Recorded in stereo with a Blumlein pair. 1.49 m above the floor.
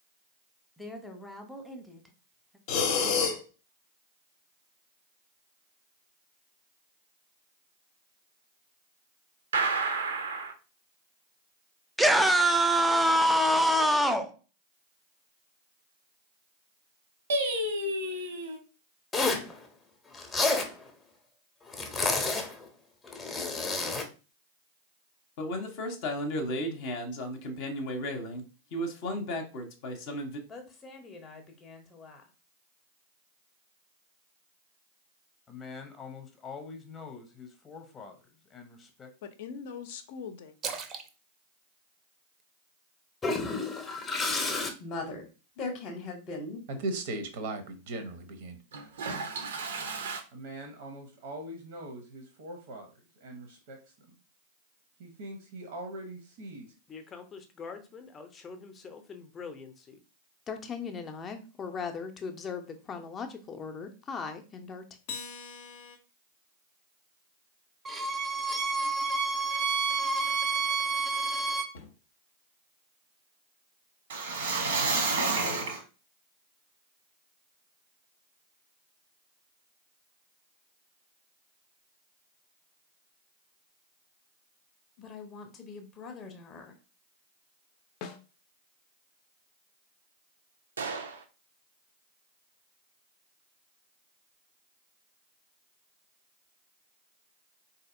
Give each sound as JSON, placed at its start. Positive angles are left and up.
{"t": 0.8, "sound": "a woman speaking", "azimuth_deg": 5, "distance_m": 0.8}
{"t": 2.7, "sound": "breathing", "azimuth_deg": 45, "distance_m": 0.7}
{"t": 9.5, "sound": "a gunshot", "azimuth_deg": -65, "distance_m": 0.6}
{"t": 12.0, "sound": "a scream", "azimuth_deg": 0, "distance_m": 0.5}
{"t": 17.3, "sound": "singing", "azimuth_deg": -70, "distance_m": 0.9}
{"t": 19.1, "sound": "a zipper", "azimuth_deg": 15, "distance_m": 0.7}
{"t": 25.4, "sound": "a man speaking", "azimuth_deg": 50, "distance_m": 0.7}
{"t": 30.5, "sound": "a woman speaking", "azimuth_deg": 15, "distance_m": 0.8}
{"t": 35.5, "sound": "a man speaking", "azimuth_deg": 25, "distance_m": 0.9}
{"t": 39.2, "sound": "a woman speaking", "azimuth_deg": 55, "distance_m": 0.5}
{"t": 40.6, "sound": "a splash", "azimuth_deg": -30, "distance_m": 0.6}
{"t": 43.2, "sound": "a toilet flushing", "azimuth_deg": 15, "distance_m": 0.7}
{"t": 44.8, "sound": "a woman speaking", "azimuth_deg": 35, "distance_m": 0.8}
{"t": 46.7, "sound": "a man speaking", "azimuth_deg": -55, "distance_m": 0.7}
{"t": 48.7, "sound": "a toilet flushing", "azimuth_deg": -65, "distance_m": 0.6}
{"t": 50.3, "sound": "a man speaking", "azimuth_deg": -55, "distance_m": 0.7}
{"t": 56.9, "sound": "a man speaking", "azimuth_deg": 25, "distance_m": 0.6}
{"t": 60.5, "sound": "a woman speaking", "azimuth_deg": 25, "distance_m": 0.6}
{"t": 65.1, "sound": "a guitar", "azimuth_deg": 45, "distance_m": 0.6}
{"t": 67.8, "sound": "a violin", "azimuth_deg": -15, "distance_m": 0.6}
{"t": 71.7, "sound": "a cupboard door", "azimuth_deg": 65, "distance_m": 0.7}
{"t": 74.1, "sound": "a whoosh", "azimuth_deg": -60, "distance_m": 0.9}
{"t": 85.0, "sound": "a woman speaking", "azimuth_deg": 30, "distance_m": 0.8}
{"t": 88.0, "sound": "a snare drum", "azimuth_deg": 40, "distance_m": 0.5}
{"t": 90.8, "sound": "a gunshot", "azimuth_deg": -70, "distance_m": 0.5}